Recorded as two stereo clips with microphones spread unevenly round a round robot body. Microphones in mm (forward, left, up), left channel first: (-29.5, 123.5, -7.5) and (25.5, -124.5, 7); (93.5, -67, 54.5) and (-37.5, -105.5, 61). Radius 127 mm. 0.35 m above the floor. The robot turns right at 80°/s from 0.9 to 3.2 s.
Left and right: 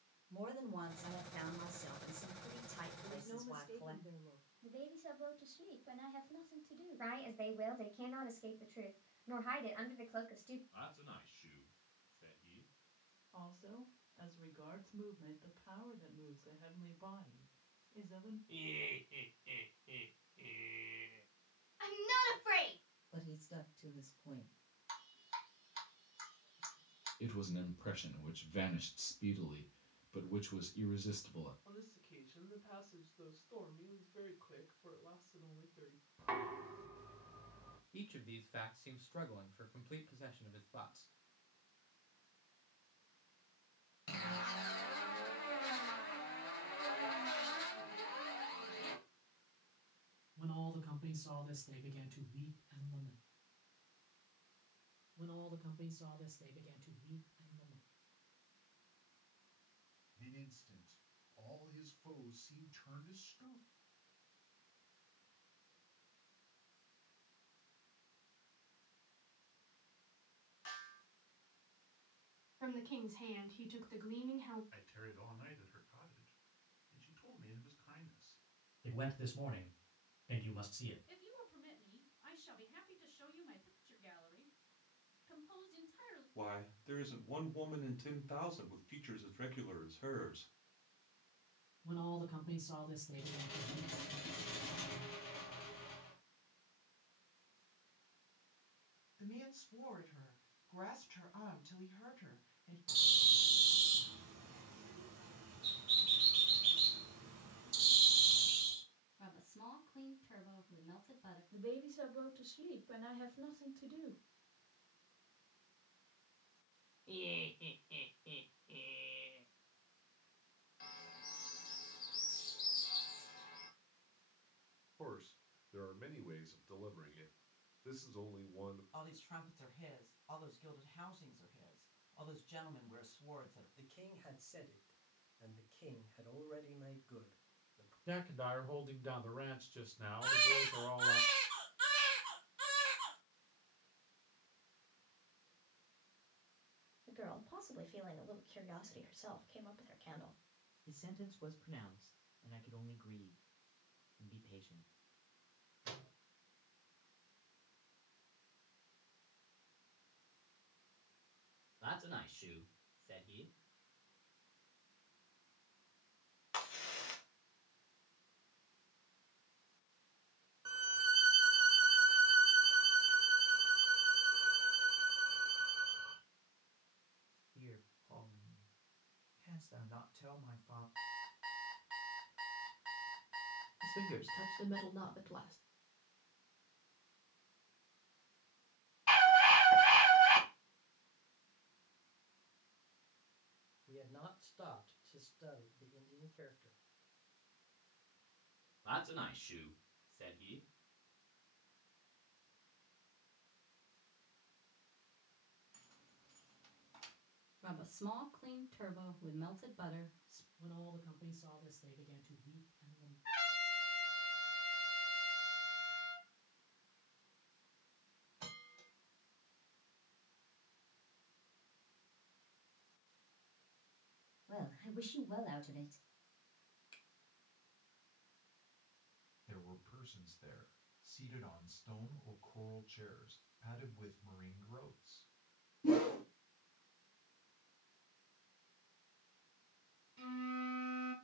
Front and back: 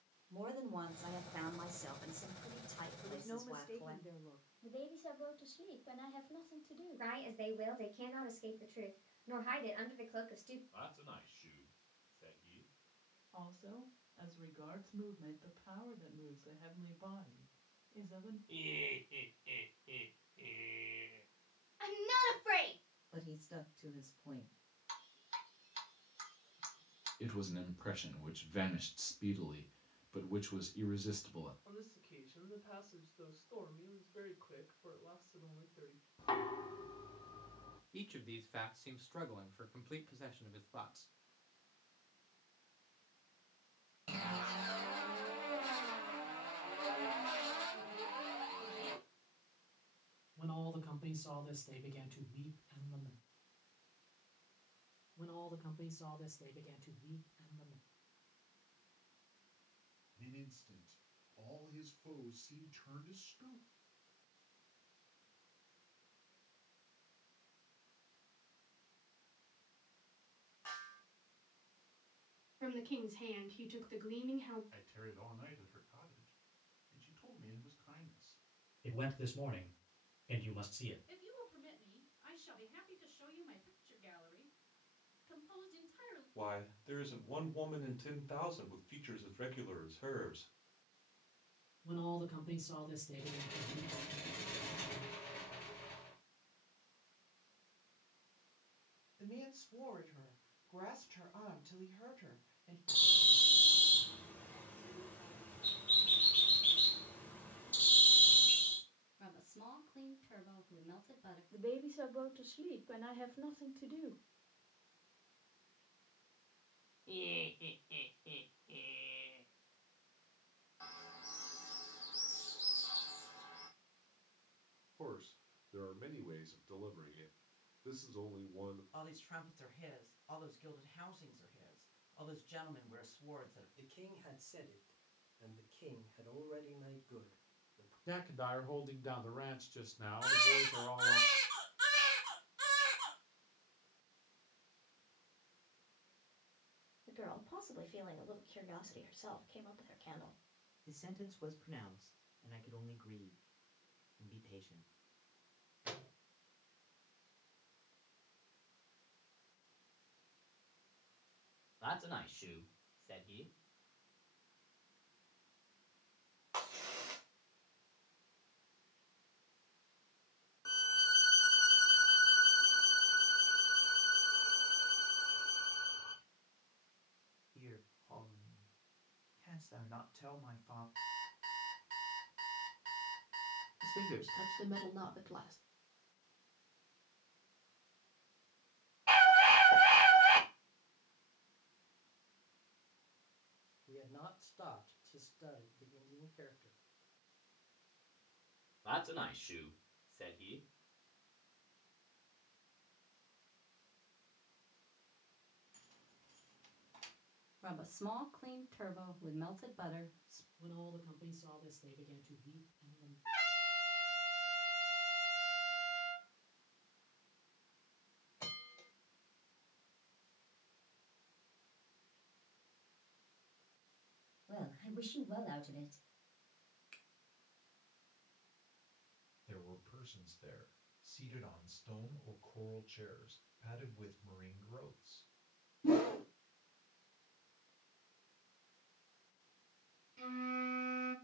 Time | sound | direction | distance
0.3 | a woman speaking | 140° right | 1.2 m
3.0 | a woman speaking | 55° right | 0.8 m
4.6 | a woman speaking | 20° right | 1.6 m
7.0 | a woman speaking | 160° right | 1.3 m
10.7 | a man speaking | 75° left | 1.7 m
13.3 | a woman speaking | 145° right | 1.6 m
18.5 | laughter | 140° right | 1.1 m
21.8 | a shout | 100° left | 1.4 m
23.1 | a woman speaking | 115° left | 1.0 m
24.9 | dripping | 145° right | 2 m
27.2 | a man speaking | 95° left | 1.2 m
31.6 | a woman speaking | 45° left | 2 m
36.2 | knocking | 5° left | 0.6 m
37.9 | a man speaking | 100° left | 1.0 m
44.1 | a zipper | 150° left | 1.5 m
50.4 | a man speaking | 60° right | 1.9 m
55.2 | a man speaking | 40° right | 1.0 m
60.2 | a man speaking | 155° right | 1.9 m
70.7 | a snare drum | 85° left | 1.2 m
72.6 | a woman speaking | 155° right | 1.9 m
74.7 | a man speaking | 125° left | 2 m
78.8 | a man speaking | 35° left | 2.5 m
81.1 | a woman speaking | 40° left | 2.5 m
86.3 | a man speaking | 55° left | 1.4 m
91.8 | a man speaking | 35° left | 2 m
93.2 | dishes clattering | 90° left | 1.2 m
99.2 | a woman speaking | 70° left | 1.6 m
102.9 | a bird | 60° right | 0.8 m
109.2 | a woman speaking | 40° left | 2.5 m
111.5 | a woman speaking | 85° right | 1.4 m
117.1 | laughter | 40° left | 0.8 m
120.8 | a bird | 75° left | 0.6 m
125.0 | a man speaking | 175° right | 1.0 m
128.9 | a woman speaking | 40° left | 2 m
133.8 | a man speaking | 170° right | 1.3 m
138.1 | a man speaking | 5° left | 1.1 m
140.2 | a baby crying | 135° right | 1.0 m
147.1 | a woman speaking | 15° left | 1.3 m
150.9 | a man speaking | 100° left | 1.1 m
155.8 | a microwave | 85° right | 0.9 m
161.8 | a man speaking | 45° right | 1.5 m
166.5 | a crack | 130° left | 0.6 m
170.7 | a violin | 10° right | 0.8 m
177.6 | a man speaking | 45° right | 1.1 m
180.9 | an alarm clock | 165° right | 0.8 m
183.8 | a woman speaking | 165° left | 0.9 m
189.1 | a scream | 120° left | 1.8 m
193.9 | a man speaking | 10° left | 1.1 m
198.8 | a man speaking | 65° right | 1.4 m
205.7 | keys jangling | 140° right | 1.4 m
207.6 | a woman speaking | 110° right | 1.1 m
210.6 | a man speaking | 155° right | 1.7 m
213.2 | a trumpet | 75° left | 0.9 m
218.4 | a bell | 50° right | 2 m
224.5 | a woman speaking | 105° left | 1.9 m
226.9 | a finger snap | 80° left | 0.7 m
229.5 | a man speaking | 40° left | 2.5 m
235.8 | a whoosh | 45° left | 1.2 m
240.2 | a flute | 150° right | 1.6 m